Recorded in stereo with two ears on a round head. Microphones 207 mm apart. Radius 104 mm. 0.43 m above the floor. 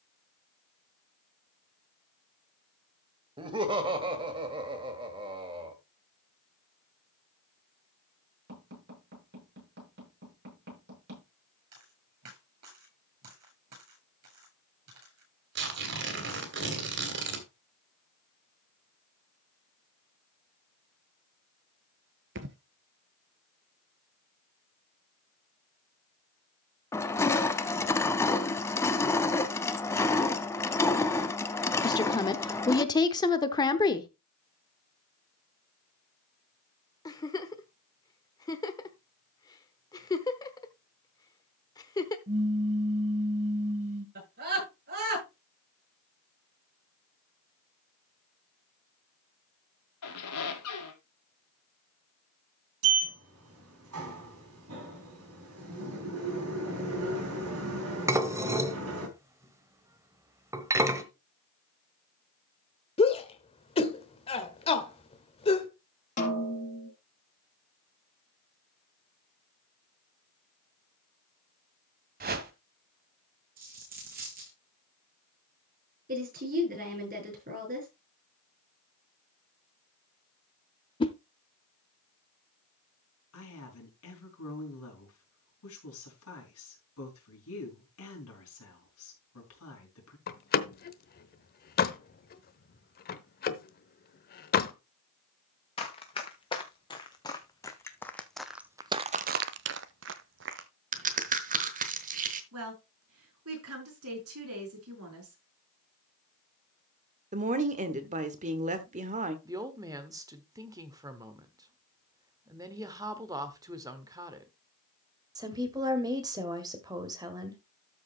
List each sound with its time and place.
3.4 s laughter: 20° right (ahead or behind), 1.8 m
8.5 s tapping: 45° right (ahead or behind), 7.5 m
11.7 s a dropped coin: 75° right (ahead or behind), 8 m
15.6 s tearing paper: 55° right (ahead or behind), 2.5 m
22.4 s a thud: 55° right (ahead or behind), 1.3 m
26.9 s crushing: 10° left (ahead or behind), 0.7 m
31.8 s a woman speaking: 20° left (ahead or behind), 0.9 m
37.0 s a giggle: 15° left (ahead or behind), 1.0 m
42.3 s a pop: 35° right (ahead or behind), 1.9 m
44.1 s a scream: 45° right (ahead or behind), 7 m
50.0 s a squeak: 75° left (ahead or behind), 1.8 m
52.8 s a sliding door: 70° right (ahead or behind), 3.5 m
58.1 s dishes clattering: 15° right (ahead or behind), 1.1 m
63.0 s a shout: 25° left (ahead or behind), 1.5 m
66.2 s a snare drum: 35° left (ahead or behind), 3 m
72.2 s a whoosh: 40° right (ahead or behind), 1.3 m
73.6 s a dropped coin: 40° right (ahead or behind), 3.5 m
76.1 s a woman speaking: 40° right (ahead or behind), 7 m
81.0 s a whoosh: 20° left (ahead or behind), 0.7 m
83.3 s a woman speaking: 70° left (ahead or behind), 5 m
90.3 s a door slam: 40° left (ahead or behind), 0.9 m
95.8 s running footsteps: 25° left (ahead or behind), 2.5 m; by 100.7 s 50° right (ahead or behind), 1.1 m
100.9 s a crack: 35° right (ahead or behind), 1.1 m
102.5 s a woman speaking: 70° right (ahead or behind), 5 m
107.3 s a woman speaking: 35° right (ahead or behind), 1.4 m
109.5 s a woman speaking: 15° right (ahead or behind), 1.3 m
115.3 s a woman speaking: 15° right (ahead or behind), 1.9 m